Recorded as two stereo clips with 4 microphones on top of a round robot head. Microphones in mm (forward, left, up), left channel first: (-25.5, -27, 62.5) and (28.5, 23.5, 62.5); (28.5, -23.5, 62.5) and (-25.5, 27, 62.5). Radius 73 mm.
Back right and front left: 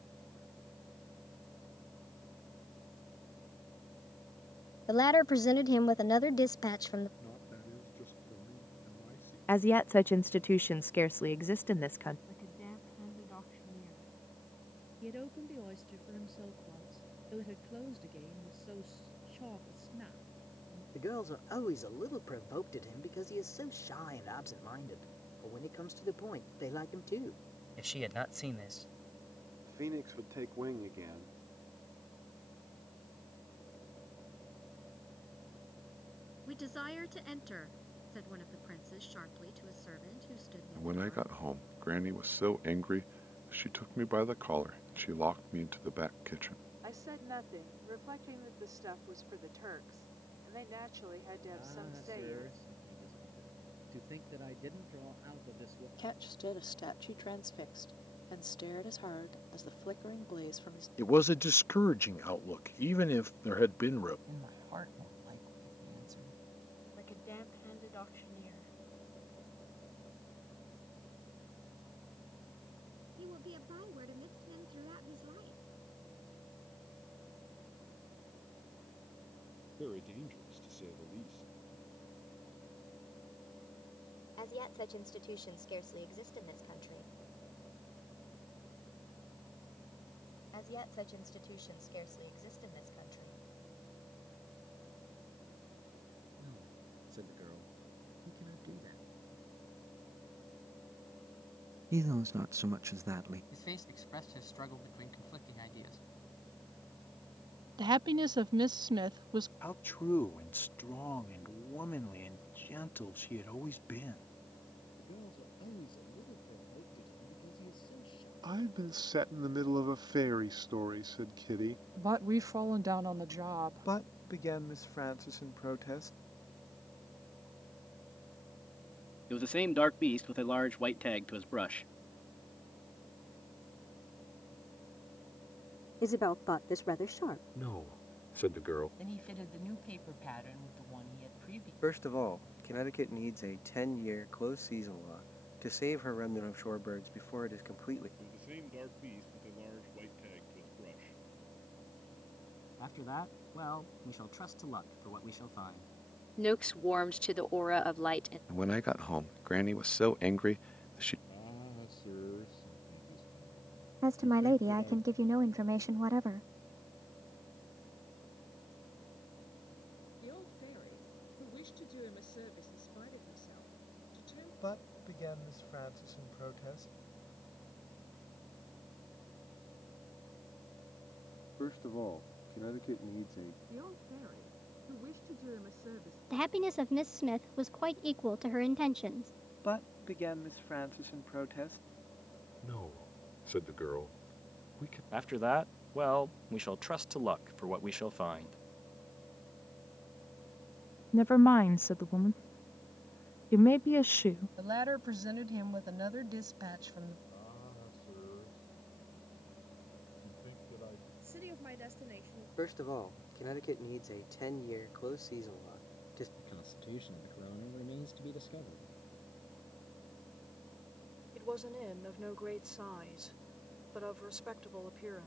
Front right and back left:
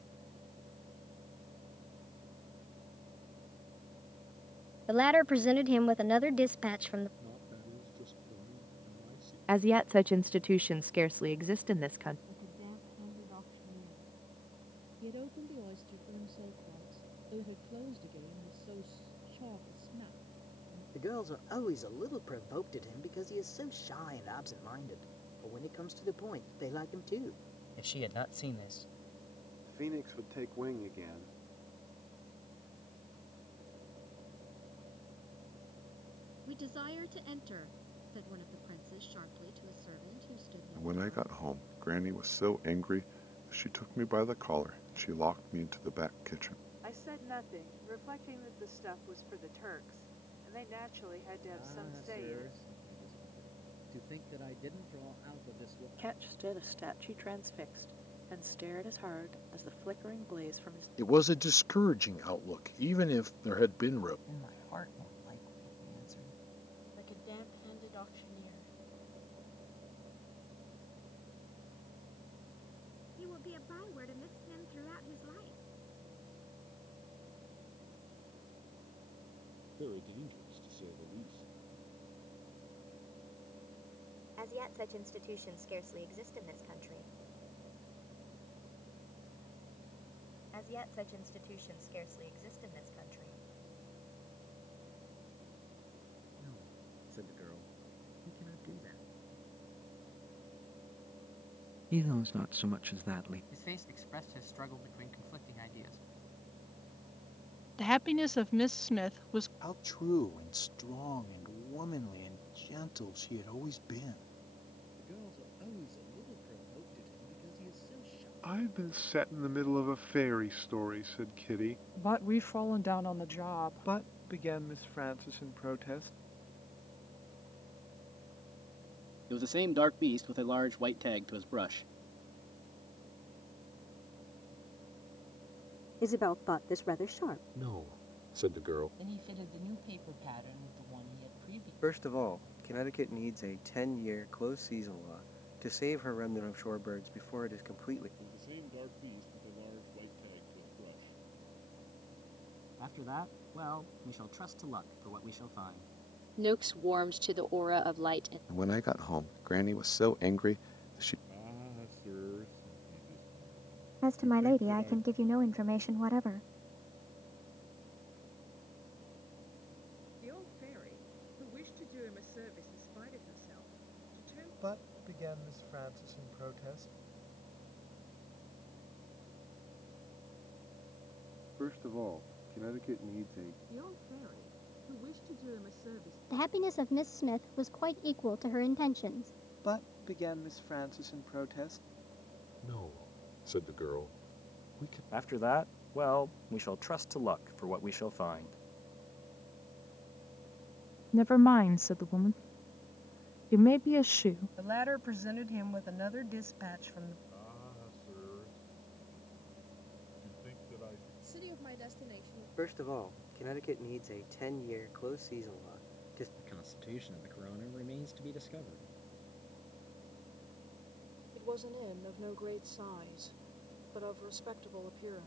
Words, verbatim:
The latter presented him with another dispatch from the... As yet, such institutions scarcely exist in this country. Like a damp-handed auctioneer. He had opened the oyster for himself once, though it had closed again with so sharp a snap. The girls are always a little provoked at him because he is so shy and absent-minded. But when it comes to the point, they like him too. If she had not seen this, Phoenix would take wing again. We desire to enter, said one of the princes sharply to a servant who stood near. And when I got home, Granny was so angry that she took me by the collar and she locked me into the back kitchen. I said nothing, reflecting that the stuff was for the Turks, and they naturally had to have ah, some say in it. To think that I didn't draw out of this... Ketch stood a statue transfixed and stared as hard as the flickering blaze from his... It was a discouraging outlook, even if there had been rope. In my heart, more likely, he answered. Like a damp-handed auctioneer. He will be a byword amidst men throughout his life. Very dangerous, to say the least. As yet, such institutions scarcely exist in this country. As yet, such institutions scarcely exist in this country. No, said the girl. He cannot do that. He knows not so much as that, Lee. His face expressed his struggle between conflicting ideas. The happiness of Miss Smith was... How true and strong and womanly and gentle she had always been. The girls are always a little provoked at him because he is so shy. I've been set in the middle of a fairy story, said Kitty. But we've fallen down on the job. But, began Miss Frances in protest. It was the same dark beast with a large white tag to his brush. Isabel thought this rather sharp. No, said the girl. Then he fitted the new paper pattern with the one he had previously... First of all, Connecticut needs a ten-year closed-season law to save her remnant of shorebirds before it is completely... It was the same dark beast with a large white tag to his brush. After that, well, we shall trust to luck for what we shall find. Noakes warmed to the aura of light. And, and when I got home, Granny was so angry that she... Ah, sirs. As to my lady, I can give you no information whatever. The old fairy, who wished to do him a service in spite of herself, determined... But, began Miss Frances in protest. First of all, Connecticut needs a... The old fairy, who wished to do him a service... The happiness of Miss Smith was quite equal to her intentions. But, began Miss Frances in protest. No, said the girl. We can... After that, well, we shall trust to luck for what we shall find. Never mind, said the woman. It may be a shoe. The latter presented him with another dispatch from the... Ah, sir. You think that I... City of my destination. First of all, Connecticut needs a ten-year closed-season law. Just the constitution of the corona remains to be discovered. It was an inn of no great size, but of respectable appearance.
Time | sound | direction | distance
4.9 | a woman speaking | 155° right | ?
7.2 | a man speaking | 160° left | ?
9.5 | a woman speaking | 170° right | ?
12.3 | a woman speaking | 145° left | ?
15.0 | a woman speaking | 130° left | ?
20.9 | a man speaking | 90° right | ?
27.8 | a man speaking | 45° right | ?
29.6 | a man speaking | 90° left | ?
36.5 | a woman speaking | 130° left | ?
40.8 | a man speaking | 95° left | ?
46.8 | a woman speaking | 85° left | ?
51.5 | a man speaking | 90° left | ?
56.0 | a woman speaking | 160° right | ?
61.0 | a man speaking | 85° right | ?
64.3 | a woman speaking | 5° left | ?
67.0 | a woman speaking | 80° right | ?
73.2 | a woman speaking | 25° left | ?
79.8 | a man speaking | 130° left | ?
84.4 | a woman speaking | 165° right | ?
90.5 | a woman speaking | 105° right | ?
96.4 | a man speaking | 80° left | ?
101.9 | a man speaking | 75° left | ?
103.5 | a man speaking | 100° right | ?
107.8 | a woman speaking | 40° left | ?
109.6 | a man speaking | 75° right | ?
115.0 | a man speaking | 135° right | ?
118.4 | a man speaking | 65° left | ?
122.0 | a woman speaking | 10° left | ?
123.8 | a man speaking | 105° right | ?
129.3 | a man speaking | 150° left | ?
136.0 | a woman speaking | 95° right | ?
137.6 | a man speaking | 155° left | ?
139.0 | a woman speaking | 145° left | ?
141.8 | a man speaking | 90° right | ?
148.2 | a man speaking | 115° left | ?
152.8 | a man speaking | 175° left | ?
156.4 | a woman speaking | 145° left | ?
158.5 | a man speaking | 65° right | ?
161.3 | a man speaking | 165° right | ?
164.0 | a woman speaking | 85° left | ?
170.2 | a man speaking | 160° right | ?
174.6 | a man speaking | straight behind | ?
181.6 | a man speaking | 165° right | ?
183.7 | a man speaking | 95° left | ?
186.3 | a woman speaking | 40° right | ?
189.6 | a man speaking | 75° right | ?
192.6 | a man speaking | 70° right | ?
195.1 | a man speaking | 35° right | ?
201.1 | a woman speaking | 90° right | ?
204.6 | a woman speaking | 80° left | ?
207.3 | a man speaking | 120° right | ?
211.2 | a woman speaking | 100° left | ?
212.6 | a man speaking | 100° right | ?
216.4 | a man speaking | 135° right | ?
221.3 | a woman speaking | 120° left | ?